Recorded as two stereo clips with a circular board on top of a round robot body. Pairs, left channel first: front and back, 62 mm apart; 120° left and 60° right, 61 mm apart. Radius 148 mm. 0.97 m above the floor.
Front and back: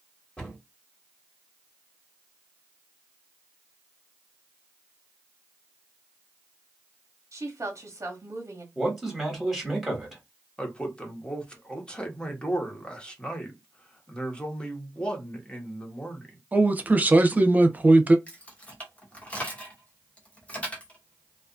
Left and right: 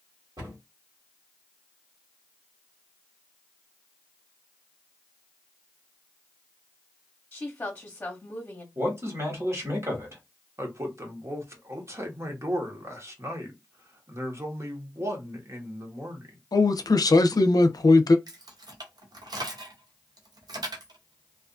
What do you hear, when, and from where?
0.4 s a cupboard door: 75° right, 1.4 m
7.3 s a woman speaking: straight behind, 1.0 m
8.8 s a man speaking: 90° right, 1.5 m
10.6 s a man speaking: 70° right, 1.2 m
16.5 s a man speaking: 115° left, 0.5 m
18.3 s keys jangling: 70° right, 0.7 m